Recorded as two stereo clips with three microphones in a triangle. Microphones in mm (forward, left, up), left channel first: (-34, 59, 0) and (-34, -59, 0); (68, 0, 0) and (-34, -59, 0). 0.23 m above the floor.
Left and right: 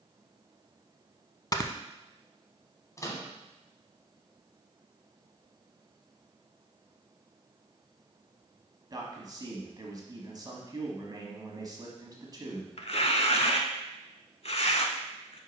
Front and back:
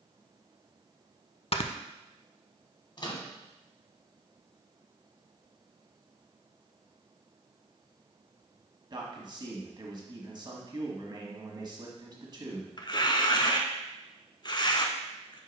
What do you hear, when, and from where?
1.5 s snoring: 40° left, 0.5 m
3.0 s a microwave: 45° left, 1.2 m
8.9 s a man speaking: 125° right, 1.5 m
12.8 s tearing paper: 75° left, 0.7 m